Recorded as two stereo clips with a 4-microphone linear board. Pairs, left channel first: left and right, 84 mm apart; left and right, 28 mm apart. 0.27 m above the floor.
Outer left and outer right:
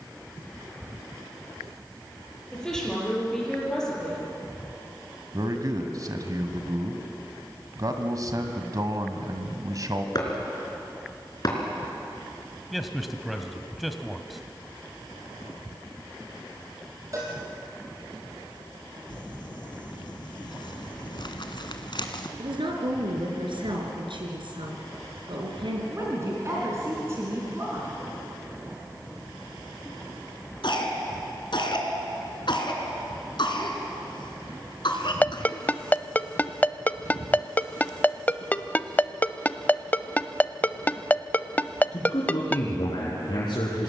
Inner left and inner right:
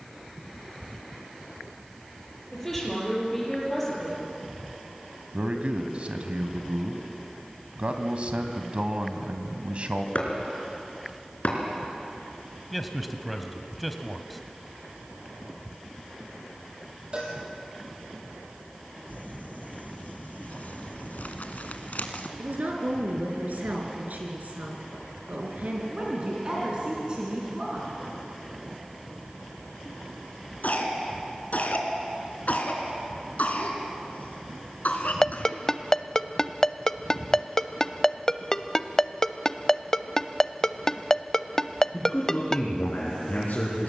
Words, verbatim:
The fishmonger will be here presently. Very good, said he of the Wood. God will send the dawn, and we shall... Yes, Mister President, just once. It is not only with yourself that she has sung, but with men. When did you ever see Timmy fly?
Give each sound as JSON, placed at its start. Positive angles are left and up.
{"t": 2.5, "sound": "a woman speaking", "side_deg": 5, "distance_m": 8.0}
{"t": 5.3, "sound": "a man speaking", "side_deg": -45, "distance_m": 1.9}
{"t": 10.2, "sound": "chopping", "side_deg": 50, "distance_m": 3.5}
{"t": 12.7, "sound": "a man speaking", "side_deg": 0, "distance_m": 1.2}
{"t": 17.1, "sound": "a cowbell", "side_deg": -40, "distance_m": 4.5}
{"t": 19.1, "sound": "crumpling", "side_deg": 65, "distance_m": 1.8}
{"t": 22.4, "sound": "a woman speaking", "side_deg": -75, "distance_m": 4.0}
{"t": 25.9, "sound": "a woman speaking", "side_deg": -35, "distance_m": 3.5}
{"t": 30.6, "sound": "a cough", "side_deg": 65, "distance_m": 3.0}
{"t": 35.2, "sound": "a ringtone", "side_deg": 20, "distance_m": 0.6}
{"t": 41.9, "sound": "a man speaking", "side_deg": 60, "distance_m": 3.5}